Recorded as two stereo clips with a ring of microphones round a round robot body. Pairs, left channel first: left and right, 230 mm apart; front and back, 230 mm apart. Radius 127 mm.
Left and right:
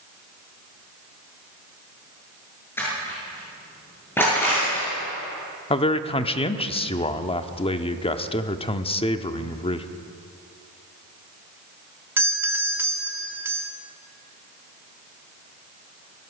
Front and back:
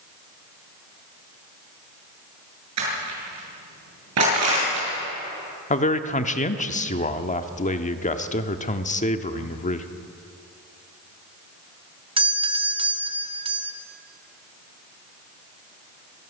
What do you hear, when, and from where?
2.8 s crushing: 170° left, 7.5 m
5.7 s a man speaking: 35° left, 1.1 m
12.2 s a doorbell: 155° right, 1.2 m